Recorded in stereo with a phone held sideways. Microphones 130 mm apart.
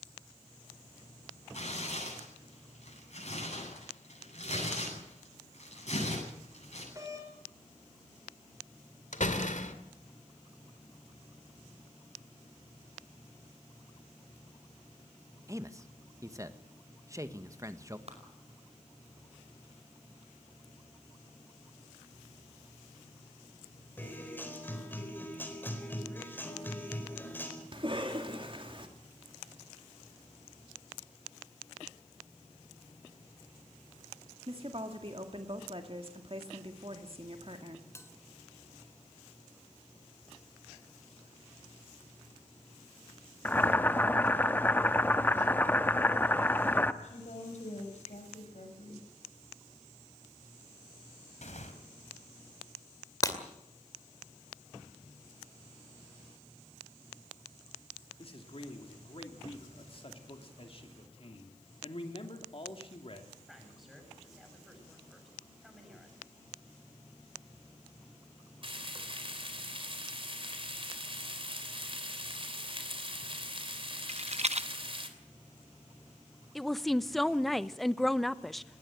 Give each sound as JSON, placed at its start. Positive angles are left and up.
{"t": 1.5, "sound": "tearing paper", "side_deg": 60, "distance_m": 9.5}
{"t": 7.0, "sound": "a doorbell", "side_deg": -25, "distance_m": 6.0}
{"t": 9.1, "sound": "a door slam", "side_deg": 75, "distance_m": 2.5}
{"t": 15.5, "sound": "a man speaking", "side_deg": -25, "distance_m": 1.4}
{"t": 18.1, "sound": "a clap", "side_deg": -55, "distance_m": 5.5}
{"t": 24.0, "sound": "a guitar", "side_deg": 15, "distance_m": 4.5}
{"t": 27.7, "sound": "a cough", "side_deg": -40, "distance_m": 2.5}
{"t": 34.5, "sound": "a woman speaking", "side_deg": -45, "distance_m": 1.9}
{"t": 38.0, "sound": "a bell", "side_deg": 20, "distance_m": 2.5}
{"t": 43.5, "sound": "boiling", "side_deg": 15, "distance_m": 0.9}
{"t": 47.0, "sound": "a woman speaking", "side_deg": 65, "distance_m": 7.5}
{"t": 51.4, "sound": "tearing paper", "side_deg": 65, "distance_m": 3.5}
{"t": 53.2, "sound": "breaking glass", "side_deg": 30, "distance_m": 2.0}
{"t": 58.2, "sound": "a man speaking", "side_deg": 45, "distance_m": 3.0}
{"t": 63.5, "sound": "a man speaking", "side_deg": 0, "distance_m": 7.5}
{"t": 68.6, "sound": "frying", "side_deg": -45, "distance_m": 2.5}
{"t": 74.1, "sound": "a rattle", "side_deg": -60, "distance_m": 0.8}
{"t": 76.5, "sound": "a woman speaking", "side_deg": 0, "distance_m": 0.7}